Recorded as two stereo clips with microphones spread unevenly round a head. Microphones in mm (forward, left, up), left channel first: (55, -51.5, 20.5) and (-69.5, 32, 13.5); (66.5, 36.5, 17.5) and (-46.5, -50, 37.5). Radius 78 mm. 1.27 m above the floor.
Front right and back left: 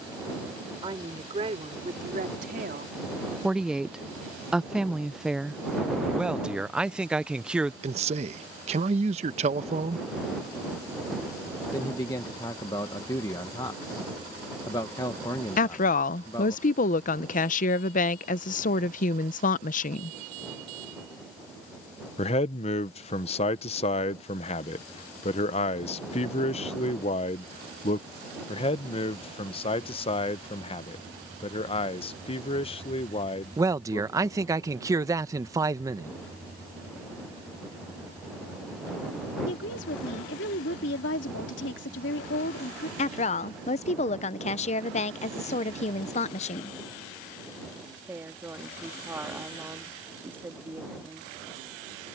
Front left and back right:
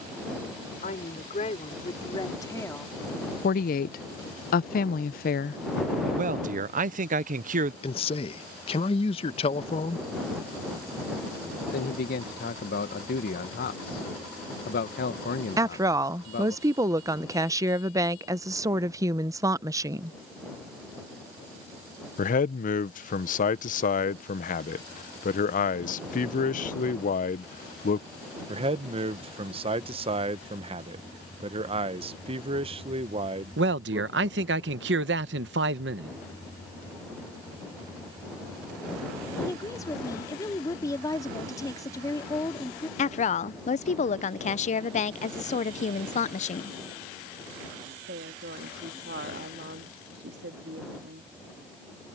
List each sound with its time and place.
0.8 s a woman speaking: 80° left; by 2.9 s 120° left
3.4 s a woman speaking: 60° left
6.1 s a man speaking: 135° right
7.8 s a man speaking: 95° left
11.7 s a man speaking: 35° left
15.6 s a woman speaking: 75° right
22.2 s a man speaking: 20° left
28.5 s a man speaking: 90° right
33.6 s a man speaking: 145° right
39.5 s a woman speaking: 30° right
43.0 s a woman speaking: 10° left
48.1 s a woman speaking: 135° right